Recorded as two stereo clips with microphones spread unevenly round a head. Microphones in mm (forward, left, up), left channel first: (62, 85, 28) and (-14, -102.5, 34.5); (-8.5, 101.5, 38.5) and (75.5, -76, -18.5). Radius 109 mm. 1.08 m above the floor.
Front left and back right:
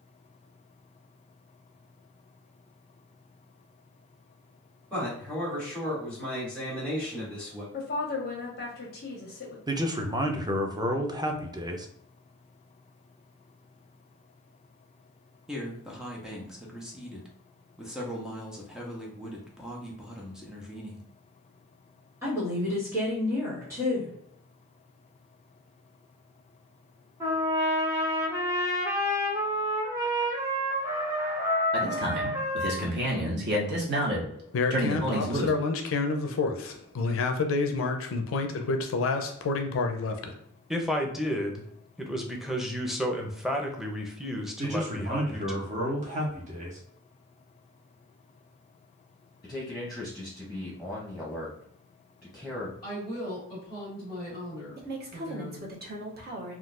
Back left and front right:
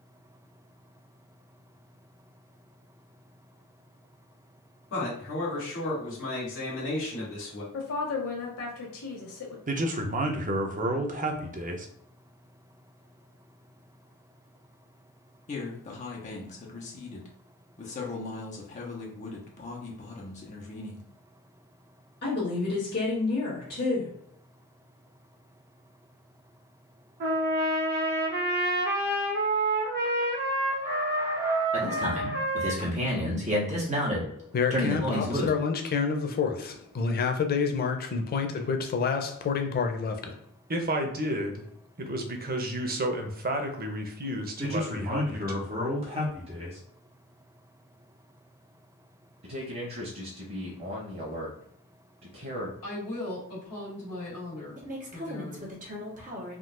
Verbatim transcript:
But, however short was my examination of this woman, Her father went up after tea to sit with They just reminded her of her old happy days. Here, the high banks had receded, with several miles of heavily wooded, boggy bottoms intervening. I believe it is getting nearer, too. By this time, with his companions, he had dismounted. We are camped opposite our lunch cairn of the fourth, only half a day's march from the point at which the last supporting party left it. If I did, it was because you so emphatically refused to let me remind her of her old happy days. To take an interest is to be on the alert, to care. I will, upon my honor. It makes covenants with eternal power.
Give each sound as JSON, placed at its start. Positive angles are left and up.
{"t": 4.9, "sound": "a man speaking", "azimuth_deg": 150, "distance_m": 1.9}
{"t": 7.7, "sound": "a woman speaking", "azimuth_deg": 105, "distance_m": 1.3}
{"t": 9.7, "sound": "a man speaking", "azimuth_deg": -45, "distance_m": 0.6}
{"t": 15.5, "sound": "a man speaking", "azimuth_deg": 160, "distance_m": 0.7}
{"t": 22.2, "sound": "a woman speaking", "azimuth_deg": 170, "distance_m": 1.7}
{"t": 27.2, "sound": "a trumpet", "azimuth_deg": -55, "distance_m": 0.8}
{"t": 31.7, "sound": "a man speaking", "azimuth_deg": -95, "distance_m": 1.2}
{"t": 34.5, "sound": "a man speaking", "azimuth_deg": 65, "distance_m": 0.6}
{"t": 40.7, "sound": "a man speaking", "azimuth_deg": -25, "distance_m": 0.7}
{"t": 44.6, "sound": "a man speaking", "azimuth_deg": -75, "distance_m": 1.0}
{"t": 49.4, "sound": "a man speaking", "azimuth_deg": -25, "distance_m": 0.9}
{"t": 52.8, "sound": "a woman speaking", "azimuth_deg": 140, "distance_m": 1.7}
{"t": 54.8, "sound": "a woman speaking", "azimuth_deg": -85, "distance_m": 1.1}